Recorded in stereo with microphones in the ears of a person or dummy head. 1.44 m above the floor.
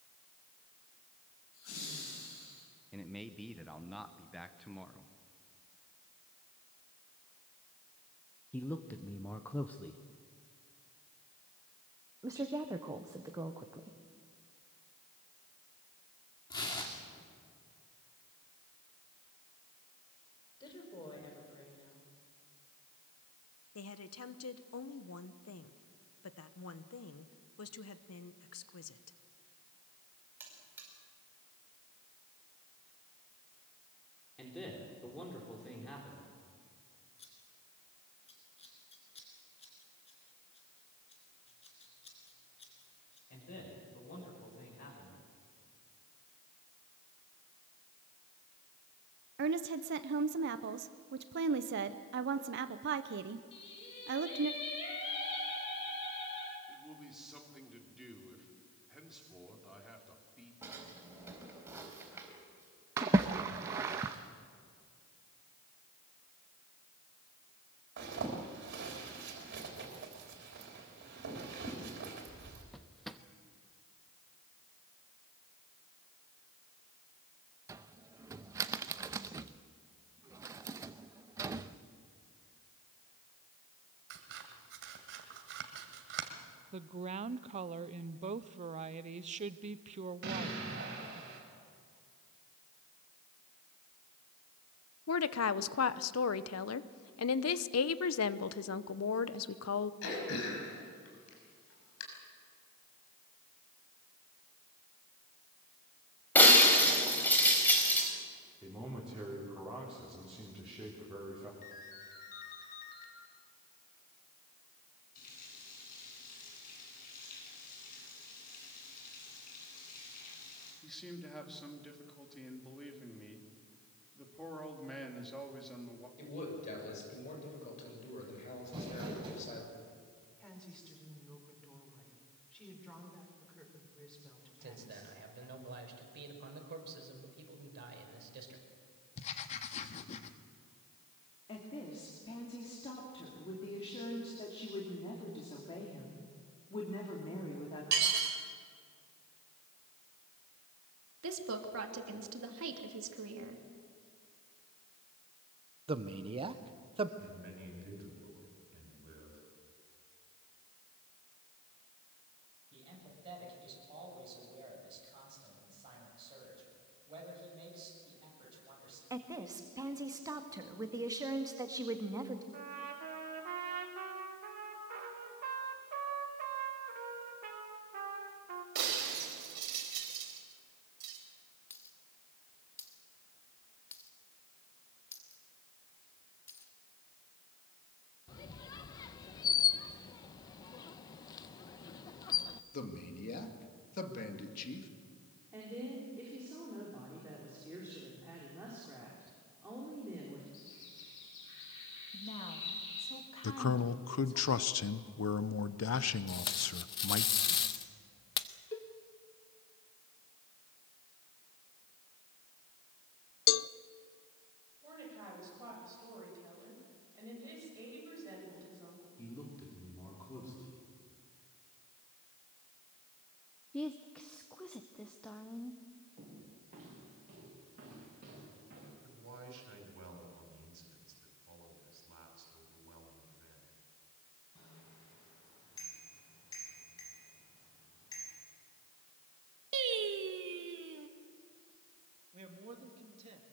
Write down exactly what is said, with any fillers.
And it may be that I'll not be back tomorrow. He looked at me more closely. Mister Gathercole, said the girl quickly. Did her boy ever pray now? They had attempted only one thing, but that one thing was to have been exquisite. And then the wonderful thing happened. And then the wonderful thing happened. Ernest had sent home some apples, which plainly said, "I want some apple pie, Katie." I looked in it. It will be something to do if henceforth I have to feed you. The ground color in both varieties should be pure white. Mordecai was quite a storyteller, and in this Abe resembled his Uncle Mord, as we called. A momentary paroxysm seemed to shake the very fabric. He seemed to have some difficulty in believing me. The poor old man is always on the walk. It would, doubtless, be more difficult to endure than Hamilton's narrative silent. Pansy stood in the open doorway. She had drawn back the curtain of Grisbell to Since then, I have been obliged to feed upon the corpses of the people who die in this district. At this, Pansy stopped her with the assurance that she would never disobey him, would never marry without... This book brought Dickens to the height of his career. The maniac? The... And many did the book and live. The empathetic is always aware of this constant and silent surge, whether he makes the effort to understand. At this, Pansy stopped her with the assurance that she would never... The maniac? The bandit chief? And then, if he saw nobody that was fiercer than Paddy Muskrat, only then would... Now, so kind. The colonel could trust him where a more dashing officer might... Mordecai was quite a storyteller, and in this Abe resembled his uncle. He looked at me more closely. She is exquisite, this darling. Why should I dwell upon the incidents that followed this last overwhelming event? We are more than content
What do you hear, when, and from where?
1.5 s laughter: 80° left, 9 m; by 2.6 s 75° left (ahead or behind), 9 m
2.9 s a man speaking: centre (ahead or behind), 0.7 m
8.5 s a man speaking: 10° left (ahead or behind), 0.9 m
12.2 s a woman speaking: 15° right (ahead or behind), 1.0 m
16.5 s tearing paper: 25° left (ahead or behind), 2.5 m
20.6 s a woman speaking: 25° left (ahead or behind), 5 m
23.8 s a woman speaking: 80° left, 1.2 m
30.4 s a buzzer: 15° right (ahead or behind), 5 m
34.4 s a man speaking: 5° left (ahead or behind), 3.5 m
37.2 s scissors: 35° left (ahead or behind), 3 m
43.3 s a man speaking: 55° left (ahead or behind), 5.5 m
49.4 s a woman speaking: 55° right (ahead or behind), 0.7 m
53.5 s singing: 35° left (ahead or behind), 7.5 m
56.7 s a man speaking: centre (ahead or behind), 3 m
60.6 s a drawer: 15° right (ahead or behind), 4 m
63.0 s a splash: 15° right (ahead or behind), 0.7 m
68.0 s a zipper: 55° right (ahead or behind), 3.5 m
72.7 s a drawer: centre (ahead or behind), 1.0 m
77.7 s a cupboard door: 20° right (ahead or behind), 0.7 m
84.1 s scissors: 60° right (ahead or behind), 2 m
86.7 s a woman speaking: 30° right (ahead or behind), 0.7 m
90.2 s an explosion: 60° right (ahead or behind), 6.5 m
95.1 s a woman speaking: 80° left, 0.9 m
100.0 s throat clearing: 80° left, 5.5 m
106.3 s breaking glass: 10° left (ahead or behind), 4 m
108.6 s a man speaking: centre (ahead or behind), 3.5 m
111.6 s a ringtone: 45° left (ahead or behind), 4 m
115.2 s a running tap: 45° left (ahead or behind), 10 m
120.8 s a man speaking: centre (ahead or behind), 3 m
126.2 s a man speaking: 40° left (ahead or behind), 7.5 m
128.7 s crumpling: 30° right (ahead or behind), 8.5 m
130.4 s a woman speaking: 10° left (ahead or behind), 5 m
134.6 s a man speaking: 60° right (ahead or behind), 5 m
139.2 s writing: 35° left (ahead or behind), 1.2 m
141.5 s a woman speaking: 30° left (ahead or behind), 2.5 m
147.9 s dishes clattering: 65° right (ahead or behind), 3.5 m
151.2 s a woman speaking: 85° right, 3 m
155.9 s a man speaking: 25° right (ahead or behind), 1.2 m
157.2 s a man speaking: 55° right (ahead or behind), 8.5 m
162.7 s a man speaking: 30° right (ahead or behind), 8 m
169.1 s a woman speaking: 15° right (ahead or behind), 1.8 m
172.5 s a trumpet: 45° right (ahead or behind), 3 m
178.8 s breaking glass: 60° right (ahead or behind), 4.5 m
181.7 s a dropped coin: 15° left (ahead or behind), 0.9 m
188.3 s a squeak: 25° left (ahead or behind), 0.6 m
192.7 s a man speaking: 45° left (ahead or behind), 2.5 m
195.5 s a woman speaking: 15° right (ahead or behind), 4 m
200.5 s a bird: 70° left (ahead or behind), 9 m
202.1 s a woman speaking: 35° left (ahead or behind), 3 m
203.4 s a man speaking: 85° left, 0.7 m
206.3 s tape being pulled: 25° left (ahead or behind), 0.7 m
208.7 s a cowbell: 15° left (ahead or behind), 1.2 m
213.5 s a cowbell: 70° left (ahead or behind), 0.5 m
214.8 s a woman speaking: 20° right (ahead or behind), 9.5 m
219.2 s a man speaking: 15° left (ahead or behind), 4.5 m
223.7 s a woman speaking: 10° left (ahead or behind), 0.8 m
226.2 s footsteps: 45° right (ahead or behind), 8 m; by 228.9 s 55° right (ahead or behind), 7.5 m
229.0 s a man speaking: 85° right, 4.5 m
234.6 s a bicycle bell: 25° left (ahead or behind), 7 m
239.7 s singing: 70° right (ahead or behind), 1.4 m
242.3 s a man speaking: 40° right (ahead or behind), 3 m